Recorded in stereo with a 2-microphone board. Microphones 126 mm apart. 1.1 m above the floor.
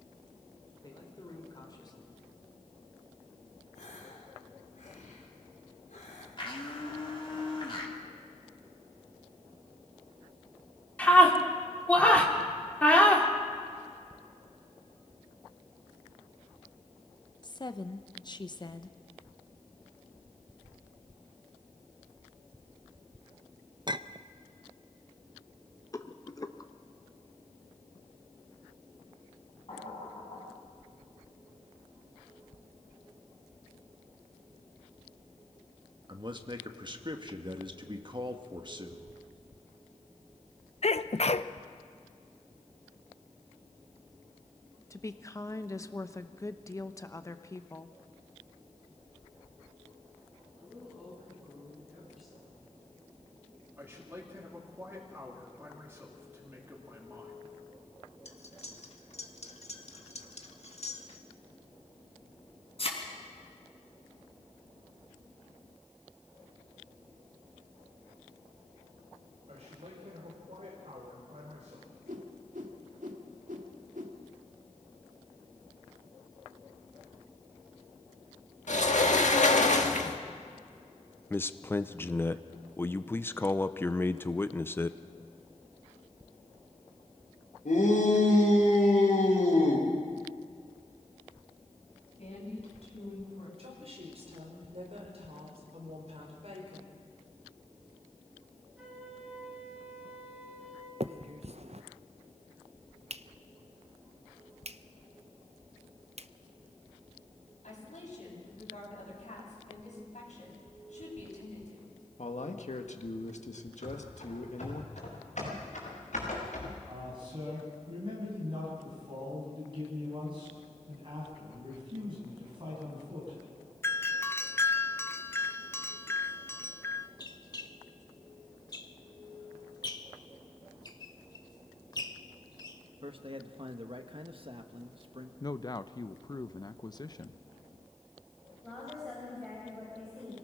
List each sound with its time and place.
0.8 s a man speaking: 35° left (ahead or behind), 3 m
3.8 s a gasp: 70° left (ahead or behind), 4 m
6.4 s a blender: 40° left (ahead or behind), 3 m
11.0 s a scream: 10° left (ahead or behind), 3 m
17.4 s a woman speaking: 35° left (ahead or behind), 0.9 m
23.9 s a clink: 35° right (ahead or behind), 0.5 m
25.9 s a rattle: 25° left (ahead or behind), 0.8 m
29.7 s knocking: 45° left (ahead or behind), 7.5 m
36.1 s a man speaking: 35° right (ahead or behind), 1.4 m
40.8 s a sneeze: 55° left (ahead or behind), 0.7 m
44.9 s a woman speaking: 25° left (ahead or behind), 0.9 m
50.6 s a woman speaking: centre (ahead or behind), 9 m
53.8 s a man speaking: 20° right (ahead or behind), 2.5 m
58.2 s cutlery clinking: 55° left (ahead or behind), 1.4 m
62.8 s a thud: 50° left (ahead or behind), 4 m
69.5 s a man speaking: 55° right (ahead or behind), 3.5 m
72.1 s a whoosh: 80° right, 1.7 m
78.7 s a sliding door: 70° left (ahead or behind), 1.6 m
81.3 s a man speaking: 15° left (ahead or behind), 0.6 m
87.7 s a shout: 85° left, 3.5 m
92.2 s a woman speaking: 55° left (ahead or behind), 6.5 m
93.6 s a woman speaking: 55° right (ahead or behind), 5 m
98.8 s a flute: 10° right (ahead or behind), 7.5 m
101.0 s a finger snap: 55° right (ahead or behind), 0.6 m
107.6 s a woman speaking: 65° left (ahead or behind), 8 m
112.2 s a man speaking: 65° left (ahead or behind), 1.6 m
113.8 s running footsteps: 60° left (ahead or behind), 8 m; by 116.8 s 70° left (ahead or behind), 7 m
116.9 s a man speaking: 40° right (ahead or behind), 8.5 m
123.8 s a doorbell: 20° left (ahead or behind), 0.6 m
127.2 s a squeak: 35° left (ahead or behind), 1.0 m
133.0 s a man speaking: 45° right (ahead or behind), 1.1 m
135.4 s a man speaking: 30° left (ahead or behind), 0.6 m
138.6 s a woman speaking: centre (ahead or behind), 5.5 m